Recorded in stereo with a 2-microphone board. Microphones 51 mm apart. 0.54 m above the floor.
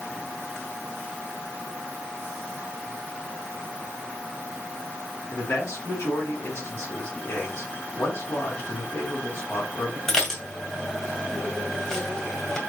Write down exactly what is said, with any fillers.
In the vast majority of instances, the eggs, once lodged in the favorable spot, were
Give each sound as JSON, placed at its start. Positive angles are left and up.
{"t": 5.3, "sound": "a man speaking", "side_deg": 65, "distance_m": 4.0}
{"t": 10.1, "sound": "dishes clattering", "side_deg": 10, "distance_m": 1.9}